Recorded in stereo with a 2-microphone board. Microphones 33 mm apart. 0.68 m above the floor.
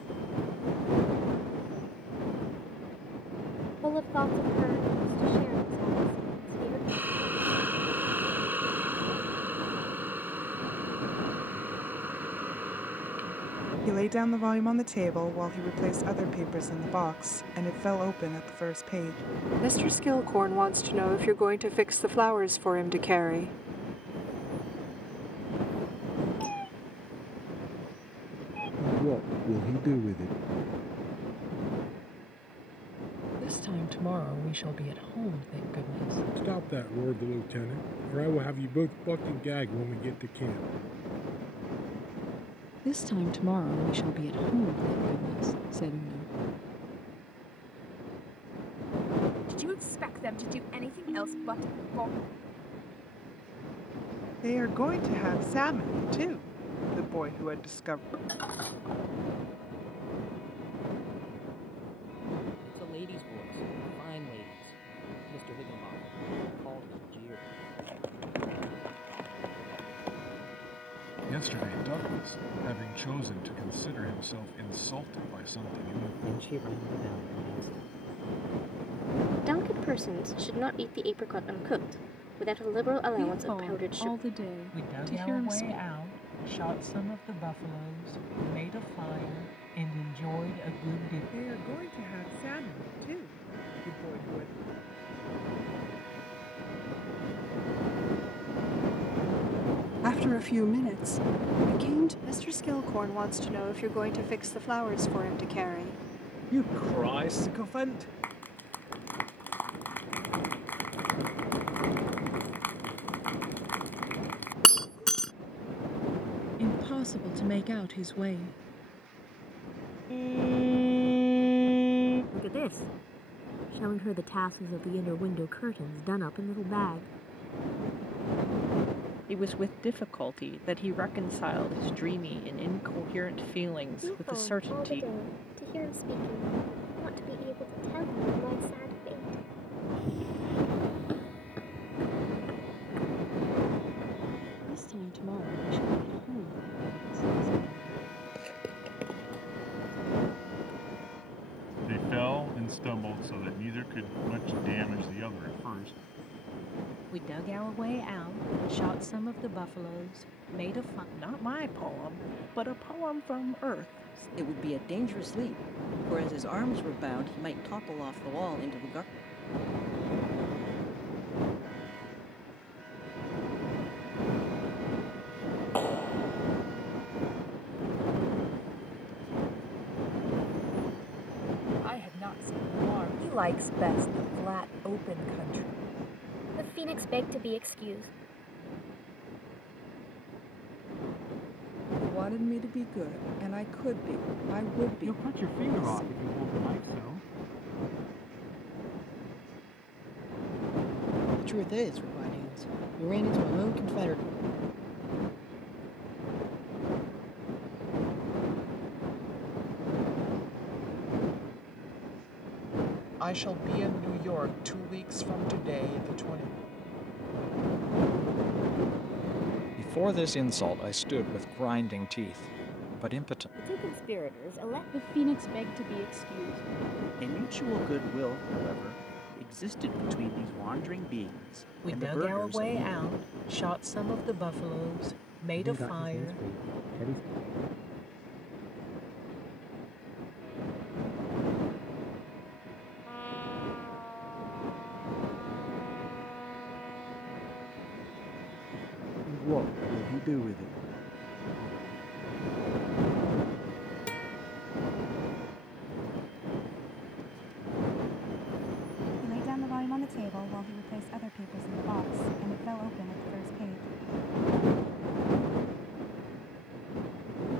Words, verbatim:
Full of thoughts of her he used to share his eyes, tears. He laid down the volume on the table while he replaced other papers in the box, and it fell open at the first page. Mister Skillcorn wants to know if you're going to fix the flowers for him to carry. What will he do with it? This time tomorrow we shall be at home, thank goodness. Stop that, roared the lieutenant, or I will have you both bucked and gagged when we get to camp. This time tomorrow we shall be at home, thank goodness, said Una. Did you expect them to do anything else but walk? They are going to have salmon, too, the boy who had discovered. It's a lady's voice, fine ladies. Mister Higginbotham called his jeer. Yesterday, Douglas, having chosen to consider himself insulted by something in the... And she rang the bell and answered. Delicate persons should not eat the apricot uncooked, without a liberal allowance of powdered sugar. All the day, we dug to hear our way speak. out, shot some of the buffaloes, made a fire, and enjoyed a good dinner. They are going to have salmon, too, the boy would. After a few minutes, it came to Mister Skillcorn wants to know if you're going to fix the flowers for him to carry. You cry, sycophant! Impossible to make out his way. Look at this, showing her the tassels of the inner window curtains done up in little bags. It was with difficulty that he reconciled his dreamy and incoherent feelings with the certainty. To hear him speaking, I want to be able to tell him my sad fate. This time tomorrow we shall be at home. They fell and stumbled so that neither could much damage the other at first. We dug our way out, shot some of the buffaloes, made a fun. Not my poem, but a poem from Earth. It would be a dangerous leap, for as his arms were bound, he might topple off the wall into the garden. I have not seen Noir. He likes best the flat, open country. The Phoenix begged to be excused. He wanted me to be good, and I could be. I would be. You'll cut your finger off if you hold the knife so. The truth is, replied Hans, we ran into my own Confederate. I shall be in New York two weeks from today, the twentieth. Before this insult, I stood with grinding teeth, but impotent. The two conspirators elect the Phoenix begged to be excused. A mutual goodwill, however, existed between these wandering beings. We and dug the our way out, shot some of the buffaloes, made a fire. What will he do with it? He laid down the volume on the table while he replaced other papers in the box, and it fell open at the first page.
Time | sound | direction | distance
3.8 | a woman speaking | 60° left (ahead or behind) | ?
6.9 | a hiss | 70° right (ahead or behind) | ?
13.9 | a woman speaking | 25° right (ahead or behind) | ?
19.6 | a woman speaking | 65° right (ahead or behind) | ?
26.4 | a cat meowing | 40° left (ahead or behind) | ?
28.8 | a man speaking | 15° right (ahead or behind) | ?
33.4 | a woman speaking | 45° right (ahead or behind) | ?
36.4 | a man speaking | 75° left (ahead or behind) | ?
42.9 | a woman speaking | 25° left (ahead or behind) | ?
49.5 | a woman speaking | 55° right (ahead or behind) | ?
51.1 | a ringtone | 5° right (ahead or behind) | ?
54.4 | a woman speaking | 35° left (ahead or behind) | ?
58.1 | crumpling | 65° left (ahead or behind) | ?
62.6 | a man speaking | 60° left (ahead or behind) | ?
67.8 | footsteps | 80° right | ?
71.3 | a man speaking | 50° left (ahead or behind) | ?
76.2 | a man speaking | 65° left (ahead or behind) | ?
79.5 | a woman speaking | 30° right (ahead or behind) | ?
83.2 | a woman speaking | 30° right (ahead or behind) | ?
84.7 | a woman speaking | 40° left (ahead or behind) | ?
91.3 | a woman speaking | 60° left (ahead or behind) | ?
100.0 | a woman speaking | 10° right (ahead or behind) | ?
102.2 | a woman speaking | 25° left (ahead or behind) | ?
106.5 | a man speaking | 10° right (ahead or behind) | ?
108.2 | a clap | 85° left | ?
114.6 | breaking glass | 15° left (ahead or behind) | ?
116.6 | a woman speaking | 25° left (ahead or behind) | ?
120.1 | a violin | 20° left (ahead or behind) | ?
122.3 | a woman speaking | 80° left | ?
129.3 | a woman speaking | 45° left (ahead or behind) | ?
134.0 | a woman speaking | 60° left (ahead or behind) | ?
140.0 | running footsteps | 15° right (ahead or behind) | ?
144.7 | a woman speaking | 20° right (ahead or behind) | ?
148.3 | footsteps | 15° right (ahead or behind) | ?
151.9 | a man speaking | 45° right (ahead or behind) | ?
157.1 | a woman speaking | 20° left (ahead or behind) | ?
161.2 | a woman speaking | 45° left (ahead or behind) | ?
164.4 | a woman speaking | 5° right (ahead or behind) | ?
175.8 | a clap | 80° left | ?
181.8 | a woman speaking | 65° right (ahead or behind) | ?
183.2 | a woman speaking | 70° right (ahead or behind) | ?
186.6 | a woman speaking | 65° right (ahead or behind) | ?
192.0 | a woman speaking | 5° right (ahead or behind) | ?
195.0 | a man speaking | 65° right (ahead or behind) | ?
201.4 | a man speaking | 20° left (ahead or behind) | ?
213.2 | a woman speaking | 20° right (ahead or behind) | ?
219.8 | a man speaking | centre (ahead or behind) | ?
223.6 | a woman speaking | 80° left | ?
224.9 | a woman speaking | 35° right (ahead or behind) | ?
227.2 | a man speaking | 20° left (ahead or behind) | ?
231.8 | a woman speaking | 5° right (ahead or behind) | ?
235.6 | a man speaking | 65° right (ahead or behind) | ?
243.1 | a trumpet | 65° left (ahead or behind) | ?
249.3 | a man speaking | 25° left (ahead or behind) | ?
254.1 | a guitar | 45° left (ahead or behind) | ?
259.2 | a woman speaking | 10° right (ahead or behind) | ?